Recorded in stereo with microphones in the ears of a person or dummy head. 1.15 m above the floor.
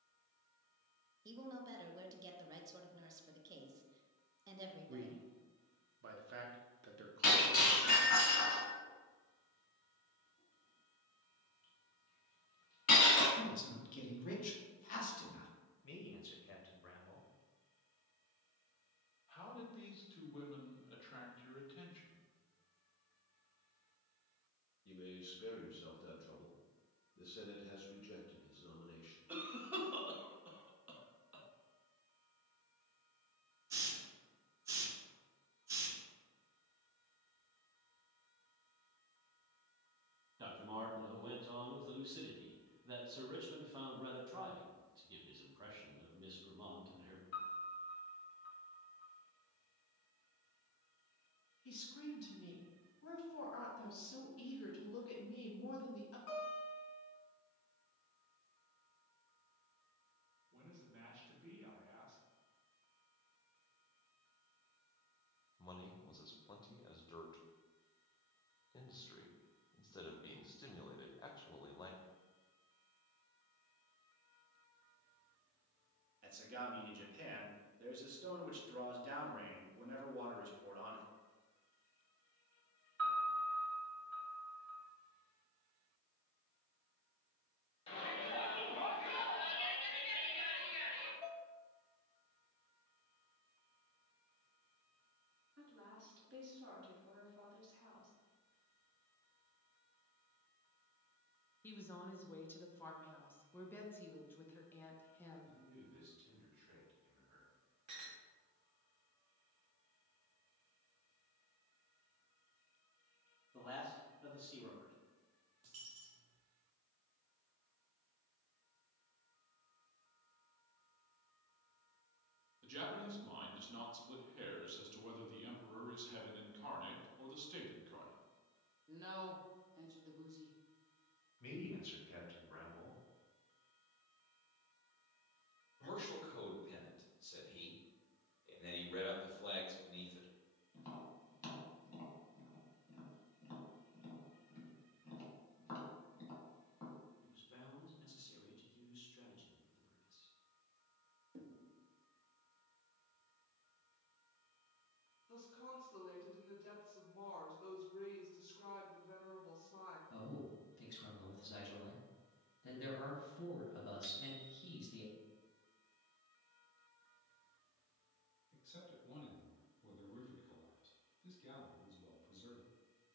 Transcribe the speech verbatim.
He will know better where to get the right sort of nurse for the case. And everybody. We, by the fact that they're close. Who's not getting rich fast enough? Me, answered Captain Bramble. How did these two women attract your attention? You may spare yourself that trouble. The Senate has rejected his nomination. Doctor Martineau went on with a lucidity that Sir Richmond found rather trying to give his impression of Miss Grammont and her... He screamed to me, "Wherefore art thou so eager to look at me more than the other?" When is the match to be, I asked. Money was as plenty as dirt. Industry, instead of being stimulated, actually languished. At Sagami in Japan, there is a stone which draws down rain whenever water is poured on it. At last they started for her father's house. He was on his way to the farmhouse where Betsy lived with her Aunt Hen. Who knew this tender trait in her? The Last of the Sea Rovers. The Japanese mind does not split hairs as to whether the Emperor is heaven incarnate or the state incarnate. No, answered the Boozy. Me, answered Captain Bramble. Commercial code pennant, said he, and then he read up the flags beneath it. It was found necessary to use stratagem for the purpose. Thus constellated in the depths of Mars, those rays describe the venerable sign. Oh, thinks Grumble with his eyes rolling. Then there are four of us, and he's the... Except at one end, where the roof had collapsed, this gallery was well preserved.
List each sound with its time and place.
1.2 s a woman speaking: 20° right (ahead or behind), 0.6 m
4.9 s a man speaking: 60° right (ahead or behind), 0.6 m
7.2 s breaking glass: 50° left (ahead or behind), 1.9 m
13.4 s a woman speaking: 45° left (ahead or behind), 0.9 m
15.8 s a man speaking: 65° left (ahead or behind), 0.9 m
19.3 s a man speaking: 35° left (ahead or behind), 1.3 m
24.9 s a man speaking: 65° left (ahead or behind), 1.1 m
29.3 s a cough: 10° right (ahead or behind), 0.7 m
33.7 s a hiss: 15° right (ahead or behind), 0.8 m
40.4 s a man speaking: 25° right (ahead or behind), 0.8 m
47.3 s a piano: 55° left (ahead or behind), 1.0 m
51.6 s a woman speaking: 70° left (ahead or behind), 1.3 m
56.3 s a guitar: 50° left (ahead or behind), 1.1 m
60.5 s a man speaking: 65° right (ahead or behind), 1.2 m
65.6 s a man speaking: 20° left (ahead or behind), 0.5 m
76.2 s a man speaking: 45° right (ahead or behind), 1.0 m
83.0 s a piano: 60° right (ahead or behind), 1.2 m
87.9 s a shout: 35° left (ahead or behind), 1.7 m
91.2 s dishes clattering: 5° right (ahead or behind), 0.6 m
95.6 s a woman speaking: 60° right (ahead or behind), 1.2 m
101.6 s a woman speaking: 10° left (ahead or behind), 0.6 m
105.4 s a man speaking: 55° right (ahead or behind), 1.6 m
107.9 s a clink: 35° right (ahead or behind), 0.6 m
113.5 s a man speaking: 10° left (ahead or behind), 1.0 m
115.6 s a dropped coin: 35° right (ahead or behind), 0.9 m
122.6 s a man speaking: 40° right (ahead or behind), 0.8 m
128.9 s a woman speaking: 20° right (ahead or behind), 0.6 m
131.4 s a man speaking: 75° left (ahead or behind), 1.7 m
135.8 s a man speaking: 60° left (ahead or behind), 1.6 m
140.7 s tapping: 20° left (ahead or behind), 1.4 m
147.2 s a man speaking: 75° left (ahead or behind), 1.0 m
151.3 s a thud: 45° right (ahead or behind), 0.5 m
155.3 s a woman speaking: 45° left (ahead or behind), 0.7 m
160.1 s a man speaking: 80° left, 1.1 m
164.0 s a microwave: centre (ahead or behind), 0.7 m
168.5 s a man speaking: 40° left (ahead or behind), 1.9 m